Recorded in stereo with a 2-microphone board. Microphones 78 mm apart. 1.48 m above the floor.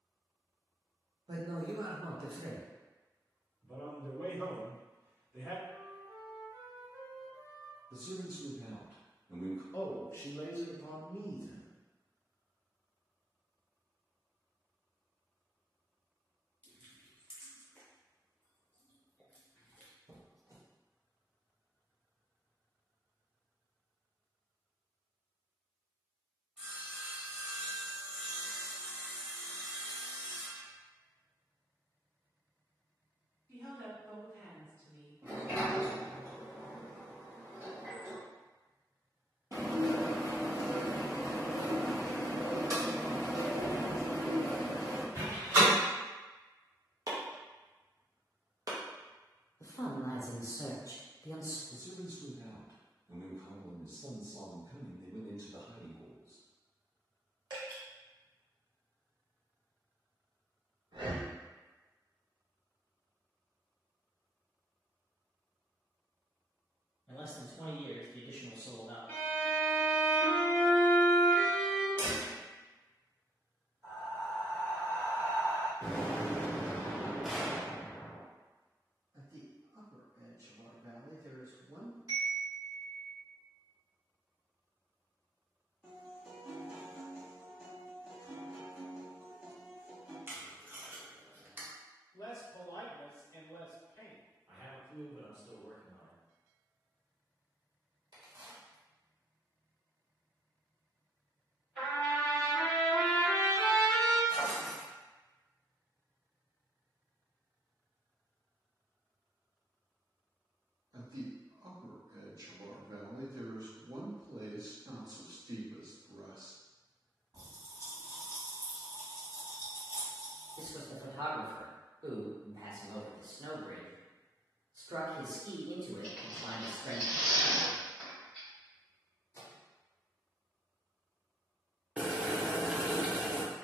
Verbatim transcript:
But no, you are not the same. But on the way home, they had... The servants went out, and we... Oh, she lays it upon me then. He held up both hands to me. The fun lies in the search. The, the servants went out, and when Carl and his son saw them coming, they went into the hiding holes. In less than twenty years, the additional sold out. At the upper edge of our valley, there is one. Less politeness and less pain. I have a clue, but I'm still working on it. At the upper edge of our valley, there is one place not so steep as the rest. This was the photographer who, in passing over the snow bridge, struck his ski into it and climbed the strength.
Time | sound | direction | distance
1.3 | a man speaking | 80° right | 0.8 m
3.6 | a man speaking | 15° right (ahead or behind) | 1.1 m
5.7 | a flute | 55° right (ahead or behind) | 0.9 m
7.9 | a man speaking | 30° right (ahead or behind) | 0.9 m
9.7 | a man speaking | 30° left (ahead or behind) | 0.6 m
16.6 | crushing | 20° left (ahead or behind) | 0.8 m
20.1 | a squeak | 45° right (ahead or behind) | 0.5 m
26.6 | sawing | 15° right (ahead or behind) | 0.8 m
33.5 | a woman speaking | 40° right (ahead or behind) | 1.3 m
35.2 | a sliding door | 40° right (ahead or behind) | 1.0 m
39.5 | dishes clattering | 45° right (ahead or behind) | 1.0 m
45.1 | a door slam | 40° right (ahead or behind) | 1.8 m
47.1 | chopping | 50° right (ahead or behind) | 0.7 m
49.6 | a woman speaking | 40° left (ahead or behind) | 0.7 m
51.7 | a man speaking | 45° right (ahead or behind) | 1.1 m
57.5 | dripping | 75° right (ahead or behind) | 1.0 m
60.9 | breathing | 75° right (ahead or behind) | 0.5 m
67.1 | a man speaking | 20° left (ahead or behind) | 1.0 m
69.1 | a violin | 20° left (ahead or behind) | 0.8 m
72.0 | a door slam | 45° right (ahead or behind) | 1.2 m
73.8 | breathing | 40° right (ahead or behind) | 1.4 m
75.8 | an explosion | 20° left (ahead or behind) | 0.7 m
77.2 | a gunshot | 5° right (ahead or behind) | 0.5 m
79.1 | a man speaking | 45° right (ahead or behind) | 1.7 m
82.1 | a chime | 45° right (ahead or behind) | 1.8 m
85.8 | a guitar | 10° right (ahead or behind) | 0.9 m
90.3 | tape being pulled | 25° right (ahead or behind) | 0.6 m
92.1 | a man speaking | 45° left (ahead or behind) | 0.7 m
94.5 | a man speaking | 10° right (ahead or behind) | 1.3 m
98.1 | a crack | 65° right (ahead or behind) | 1.0 m
101.8 | a trumpet | 5° left (ahead or behind) | 1.3 m
104.3 | a drawer | 5° left (ahead or behind) | 0.6 m
110.9 | a man speaking | 60° right (ahead or behind) | 0.7 m
117.3 | a pop | 45° right (ahead or behind) | 1.6 m
120.6 | a man speaking | 60° right (ahead or behind) | 0.9 m
126.0 | tearing paper | 5° left (ahead or behind) | 1.4 m
129.3 | a microwave | 40° left (ahead or behind) | 0.6 m
132.0 | boiling | 15° right (ahead or behind) | 0.5 m